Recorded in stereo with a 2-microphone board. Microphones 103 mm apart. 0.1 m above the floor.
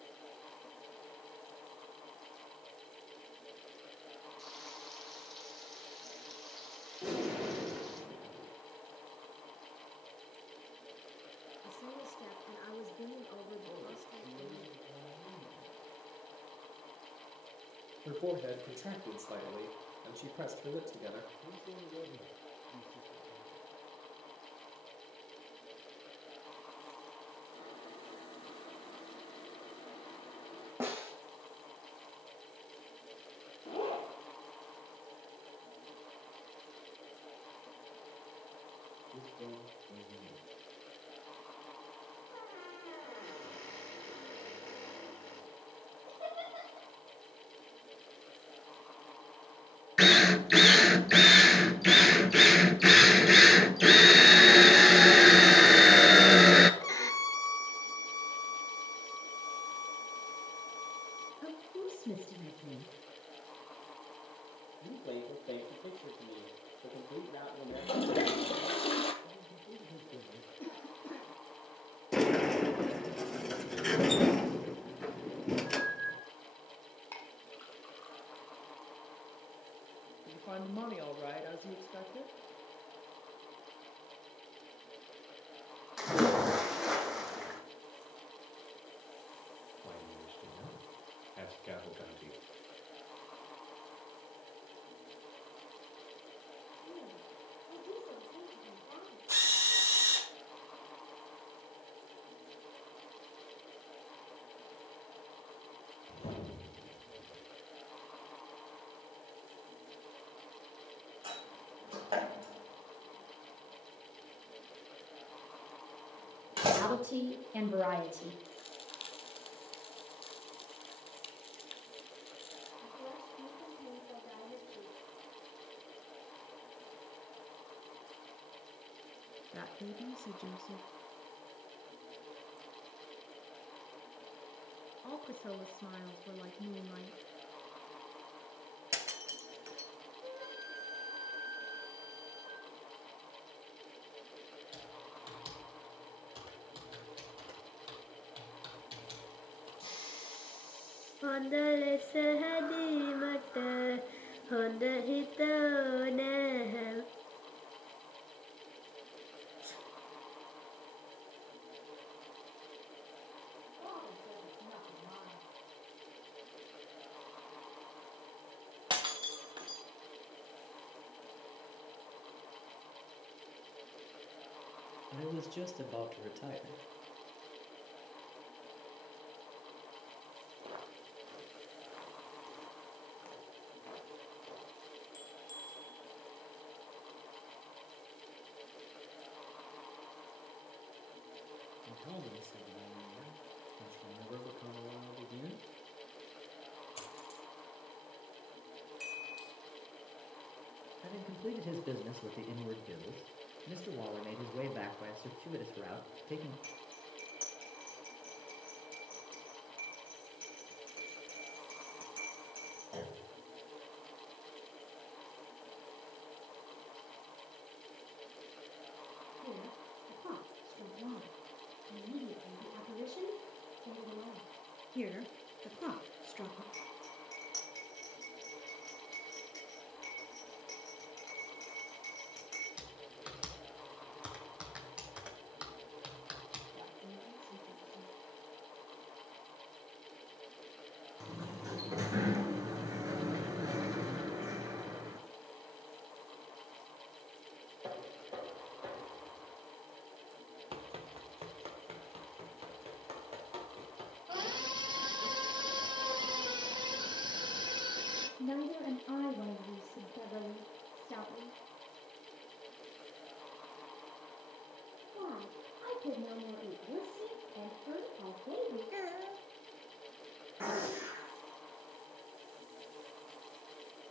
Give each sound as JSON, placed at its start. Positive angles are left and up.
{"t": 4.4, "sound": "frying", "side_deg": 0, "distance_m": 4.0}
{"t": 7.0, "sound": "an explosion", "side_deg": -10, "distance_m": 6.0}
{"t": 11.6, "sound": "a woman speaking", "side_deg": 35, "distance_m": 1.4}
{"t": 13.7, "sound": "a man speaking", "side_deg": 0, "distance_m": 9.0}
{"t": 18.1, "sound": "a man speaking", "side_deg": -35, "distance_m": 3.0}
{"t": 21.4, "sound": "a man speaking", "side_deg": 20, "distance_m": 2.0}
{"t": 27.5, "sound": "boiling", "side_deg": 70, "distance_m": 4.0}
{"t": 30.8, "sound": "a snare drum", "side_deg": -25, "distance_m": 3.5}
{"t": 33.6, "sound": "a zipper", "side_deg": 75, "distance_m": 7.0}
{"t": 39.1, "sound": "a man speaking", "side_deg": -10, "distance_m": 4.0}
{"t": 42.3, "sound": "a squeak", "side_deg": 25, "distance_m": 9.0}
{"t": 46.1, "sound": "laughter", "side_deg": -65, "distance_m": 4.0}
{"t": 50.0, "sound": "a drill", "side_deg": 0, "distance_m": 1.0}
{"t": 56.8, "sound": "a violin", "side_deg": 35, "distance_m": 0.8}
{"t": 61.4, "sound": "a woman speaking", "side_deg": 15, "distance_m": 1.8}
{"t": 64.8, "sound": "a man speaking", "side_deg": 70, "distance_m": 4.0}
{"t": 67.7, "sound": "a toilet flushing", "side_deg": 70, "distance_m": 1.3}
{"t": 69.2, "sound": "a man speaking", "side_deg": 45, "distance_m": 3.0}
{"t": 70.6, "sound": "a cough", "side_deg": 20, "distance_m": 5.0}
{"t": 72.1, "sound": "a sliding door", "side_deg": 5, "distance_m": 1.2}
{"t": 77.1, "sound": "a clink", "side_deg": 20, "distance_m": 2.0}
{"t": 80.3, "sound": "a woman speaking", "side_deg": 20, "distance_m": 1.6}
{"t": 86.0, "sound": "a splash", "side_deg": -5, "distance_m": 2.5}
{"t": 89.8, "sound": "a man speaking", "side_deg": 10, "distance_m": 3.5}
{"t": 96.8, "sound": "a woman speaking", "side_deg": 45, "distance_m": 7.0}
{"t": 99.3, "sound": "a drill", "side_deg": -25, "distance_m": 2.5}
{"t": 106.1, "sound": "a whoosh", "side_deg": 75, "distance_m": 2.5}
{"t": 111.2, "sound": "a door slam", "side_deg": -65, "distance_m": 5.5}
{"t": 116.7, "sound": "a woman speaking", "side_deg": -20, "distance_m": 4.0}
{"t": 118.5, "sound": "a crack", "side_deg": 65, "distance_m": 1.1}
{"t": 122.8, "sound": "a woman speaking", "side_deg": 20, "distance_m": 7.5}
{"t": 129.5, "sound": "a woman speaking", "side_deg": 5, "distance_m": 1.2}
{"t": 135.0, "sound": "a woman speaking", "side_deg": 15, "distance_m": 1.2}
{"t": 138.9, "sound": "breaking glass", "side_deg": -30, "distance_m": 1.3}
{"t": 140.2, "sound": "a flute", "side_deg": -35, "distance_m": 2.0}
{"t": 144.7, "sound": "typing on a keyboard", "side_deg": -60, "distance_m": 3.5}
{"t": 149.8, "sound": "a hiss", "side_deg": 65, "distance_m": 4.5}
{"t": 151.2, "sound": "singing", "side_deg": 20, "distance_m": 1.0}
{"t": 159.6, "sound": "a sneeze", "side_deg": -25, "distance_m": 1.9}
{"t": 163.8, "sound": "a woman speaking", "side_deg": -45, "distance_m": 3.5}
{"t": 168.9, "sound": "breaking glass", "side_deg": -50, "distance_m": 2.5}
{"t": 175.1, "sound": "a man speaking", "side_deg": 0, "distance_m": 2.5}
{"t": 180.6, "sound": "footsteps", "side_deg": -60, "distance_m": 3.0}
{"t": 185.1, "sound": "a bell", "side_deg": 35, "distance_m": 1.2}
{"t": 191.9, "sound": "a man speaking", "side_deg": -20, "distance_m": 1.9}
{"t": 197.0, "sound": "a dropped coin", "side_deg": 80, "distance_m": 6.0}
{"t": 199.0, "sound": "a chime", "side_deg": 0, "distance_m": 4.0}
{"t": 201.0, "sound": "a man speaking", "side_deg": -15, "distance_m": 2.0}
{"t": 206.6, "sound": "cutlery clinking", "side_deg": -55, "distance_m": 3.5}
{"t": 212.9, "sound": "a clunk", "side_deg": -30, "distance_m": 5.0}
{"t": 219.4, "sound": "a woman speaking", "side_deg": -45, "distance_m": 3.5}
{"t": 224.9, "sound": "a woman speaking", "side_deg": 5, "distance_m": 1.9}
{"t": 226.7, "sound": "cutlery clinking", "side_deg": 35, "distance_m": 7.5}
{"t": 232.8, "sound": "typing on a keyboard", "side_deg": -10, "distance_m": 2.0}
{"t": 236.7, "sound": "a woman speaking", "side_deg": -55, "distance_m": 7.0}
{"t": 241.2, "sound": "a sliding door", "side_deg": -35, "distance_m": 2.0}
{"t": 247.8, "sound": "knocking", "side_deg": -35, "distance_m": 2.5}
{"t": 250.7, "sound": "running footsteps", "side_deg": -70, "distance_m": 1.1}
{"t": 254.3, "sound": "a scream", "side_deg": -50, "distance_m": 1.8}
{"t": 258.4, "sound": "a woman speaking", "side_deg": 30, "distance_m": 2.5}
{"t": 265.1, "sound": "a woman speaking", "side_deg": -65, "distance_m": 2.5}
{"t": 268.9, "sound": "a child speaking", "side_deg": -25, "distance_m": 1.0}
{"t": 270.6, "sound": "a gunshot", "side_deg": -25, "distance_m": 7.5}